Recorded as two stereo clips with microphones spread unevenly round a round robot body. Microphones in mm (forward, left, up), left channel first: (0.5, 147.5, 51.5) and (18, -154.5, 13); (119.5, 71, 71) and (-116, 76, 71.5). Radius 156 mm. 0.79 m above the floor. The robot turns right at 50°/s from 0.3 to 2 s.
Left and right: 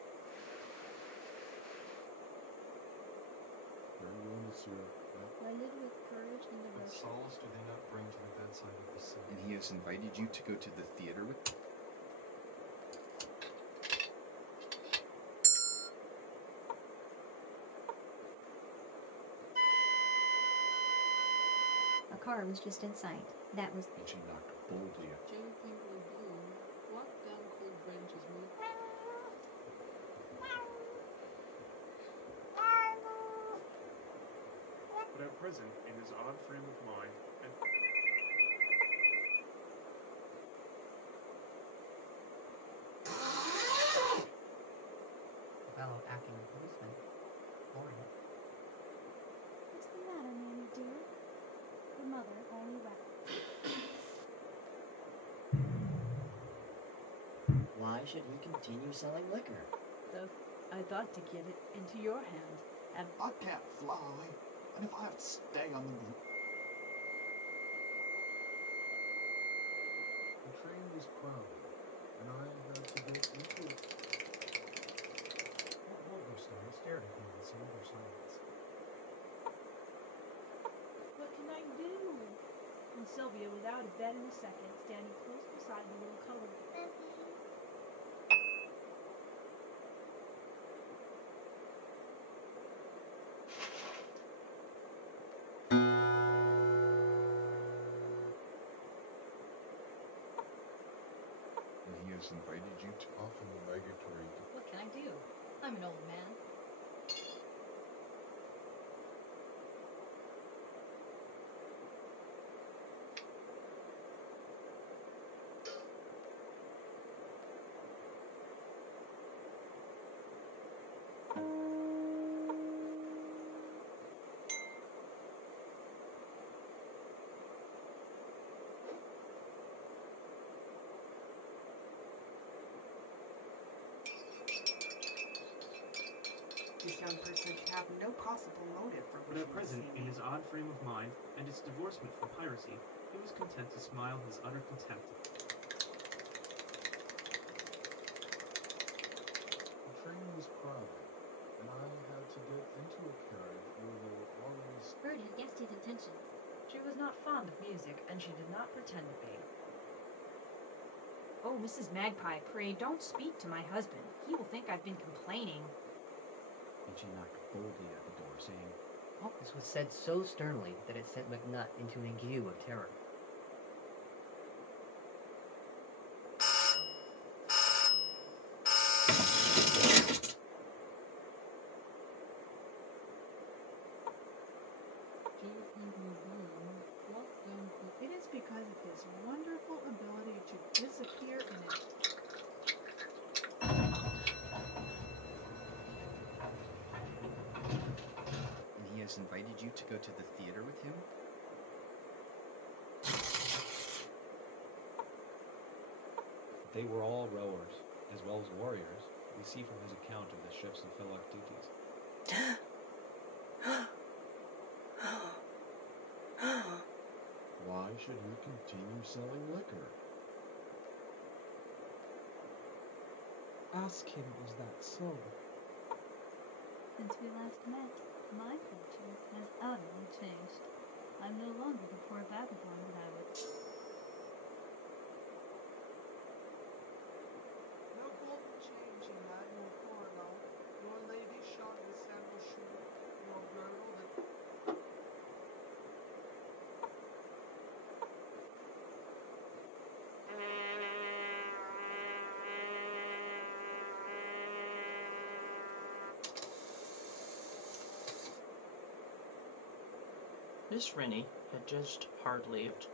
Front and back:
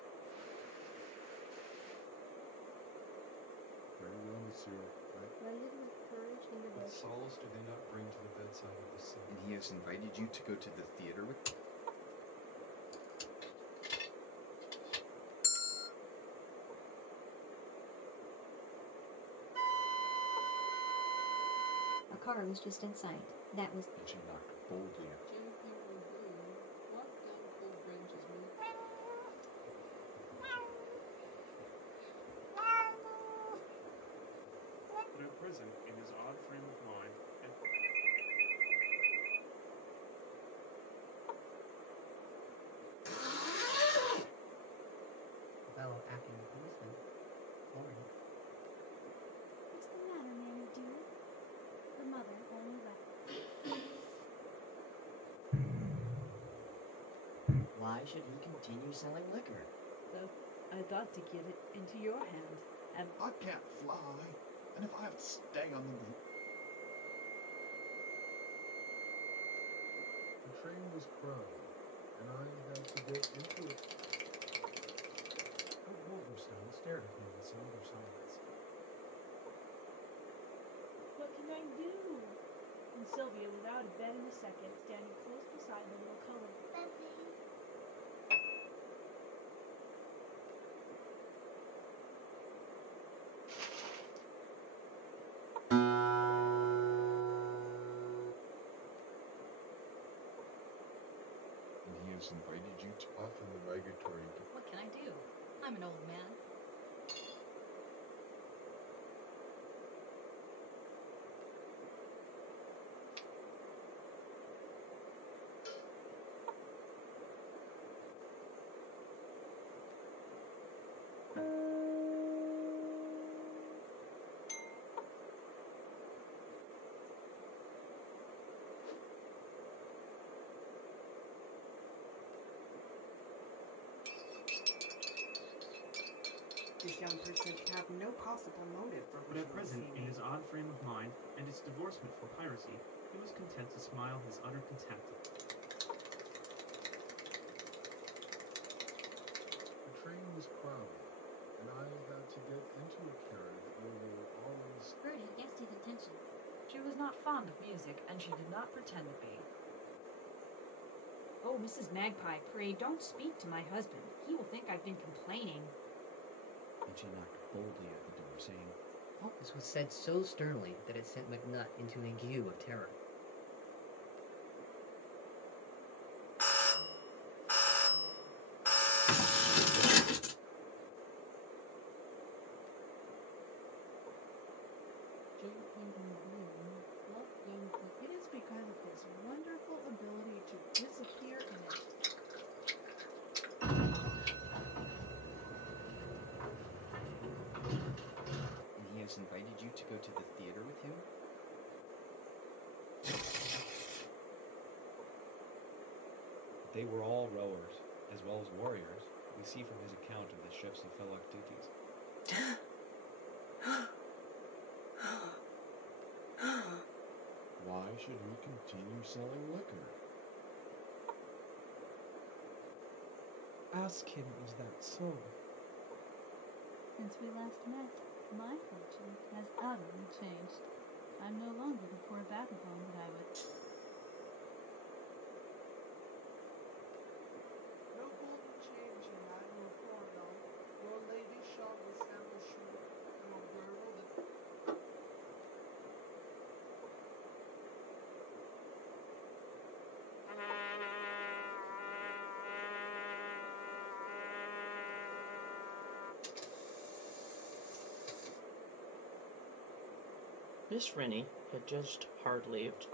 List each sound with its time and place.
4.0 s a man speaking: 60° right, 0.6 m
5.4 s a woman speaking: 75° right, 0.8 m
6.7 s a man speaking: 90° right, 1.9 m
9.3 s a man speaking: 35° right, 0.7 m
11.4 s scissors: 30° right, 1.4 m
13.4 s a dropped coin: 80° right, 1.7 m
15.4 s a bell: 35° right, 1.1 m
19.6 s a flute: 150° right, 1.3 m
22.1 s a woman speaking: 25° right, 0.8 m
24.0 s a man speaking: 60° right, 1.0 m
25.3 s a woman speaking: 45° right, 1.2 m
28.6 s a cat meowing: 105° left, 1.0 m
35.1 s a man speaking: 50° right, 1.1 m
37.6 s an alarm: 165° right, 0.9 m
43.0 s a zipper: 40° right, 1.4 m
45.7 s a man speaking: 130° right, 1.4 m
49.7 s a woman speaking: 15° right, 0.5 m
53.2 s throat clearing: 75° right, 0.6 m
55.5 s an explosion: 130° left, 1.2 m
57.7 s a man speaking: 30° right, 1.0 m
60.1 s a woman speaking: 5° right, 0.7 m
63.2 s a man speaking: 15° right, 1.6 m
66.2 s a flute: 75° right, 1.8 m
70.4 s a man speaking: 165° right, 2.0 m
72.8 s a finger snap: 120° right, 0.6 m
75.9 s a man speaking: 120° left, 1.3 m
81.2 s a woman speaking: 165° right, 0.9 m
86.7 s a child speaking: 150° left, 0.6 m
88.3 s a piano: 100° right, 1.5 m
93.5 s crumpling: 175° right, 0.6 m
95.7 s a guitar: 155° left, 1.2 m
101.8 s a man speaking: 155° right, 0.5 m
103.2 s a man speaking: 140° left, 1.2 m
104.5 s a woman speaking: 160° left, 1.5 m
107.1 s cutlery clinking: 165° right, 1.9 m
113.2 s a finger snap: 130° right, 0.7 m
115.7 s a cowbell: 30° right, 1.3 m
121.3 s a guitar: 65° right, 1.6 m
124.5 s a clink: 80° right, 1.5 m
128.8 s a whoosh: 10° right, 0.5 m
134.1 s cutlery clinking: 155° right, 1.0 m
136.8 s a woman speaking: 95° right, 1.8 m
139.3 s a man speaking: 165° right, 2 m
145.2 s a finger snap: 110° right, 0.6 m
149.8 s a man speaking: 175° left, 1.4 m
155.0 s a woman speaking: 45° right, 0.9 m
156.7 s a woman speaking: 160° left, 1.2 m
161.4 s a woman speaking: 20° right, 1.0 m
166.9 s a man speaking: 160° right, 0.5 m
169.4 s a man speaking: 5° left, 0.9 m
176.4 s a doorbell: 70° left, 0.8 m
179.1 s scissors: 25° right, 1.1 m
185.4 s a woman speaking: 135° right, 0.8 m
188.0 s a woman speaking: 65° right, 1.2 m
190.7 s chewing: 110° right, 1.3 m
193.6 s a sliding door: 170° right, 1.8 m
198.8 s a man speaking: 60° right, 0.7 m
203.0 s tearing paper: 120° right, 1.2 m
206.6 s a man speaking: 140° right, 0.6 m
212.2 s a gasp: 10° right, 1.0 m
217.6 s a man speaking: 135° right, 0.7 m
223.7 s a woman speaking: 160° left, 0.6 m
227.0 s a woman speaking: 110° left, 1.1 m
233.3 s a chime: 160° right, 1.9 m
237.9 s a woman speaking: 130° right, 1.5 m
244.2 s dishes clattering: 155° right, 1.5 m
250.3 s a trumpet: 20° right, 0.5 m
256.2 s a camera shutter: 115° right, 1.3 m
260.7 s a woman speaking: 125° left, 0.8 m